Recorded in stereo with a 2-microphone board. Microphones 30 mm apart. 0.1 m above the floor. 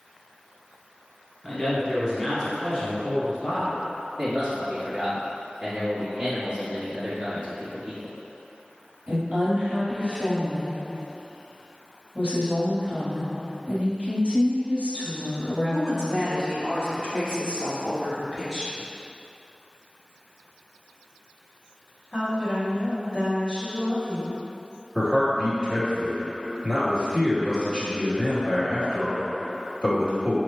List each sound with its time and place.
1.4 s a man speaking: 20° left (ahead or behind), 1.4 m
4.2 s a man speaking: 10° right (ahead or behind), 1.2 m
9.1 s a woman speaking: 30° right (ahead or behind), 1.4 m
15.7 s a woman speaking: 5° left (ahead or behind), 1.9 m
22.1 s a woman speaking: 25° right (ahead or behind), 1.7 m
24.9 s a man speaking: 20° right (ahead or behind), 1.7 m